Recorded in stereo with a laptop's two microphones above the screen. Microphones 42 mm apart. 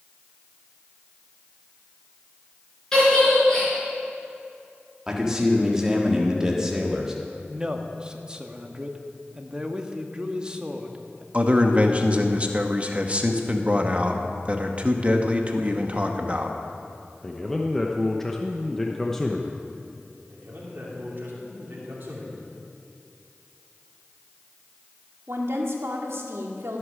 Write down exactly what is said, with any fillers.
I could see them examining the dead sailors. No, said Sir Andred, and therewith he drew his sword. Other inventions and discoveries have since been brought out that are too deadly to even talk about. Thank heaven that fool Tristan didn't come sooner. Thank heaven that fool Tristan didn't come sooner. One dense fog of steam filled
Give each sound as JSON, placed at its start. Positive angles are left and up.
{"t": 2.9, "sound": "a giggle", "side_deg": 15, "distance_m": 5.0}
{"t": 5.1, "sound": "a man speaking", "side_deg": -15, "distance_m": 1.5}
{"t": 7.5, "sound": "a man speaking", "side_deg": -20, "distance_m": 1.6}
{"t": 11.3, "sound": "a man speaking", "side_deg": -30, "distance_m": 0.9}
{"t": 17.2, "sound": "a man speaking", "side_deg": 10, "distance_m": 0.9}
{"t": 20.3, "sound": "a man speaking", "side_deg": -55, "distance_m": 3.0}
{"t": 25.3, "sound": "a woman speaking", "side_deg": -80, "distance_m": 2.0}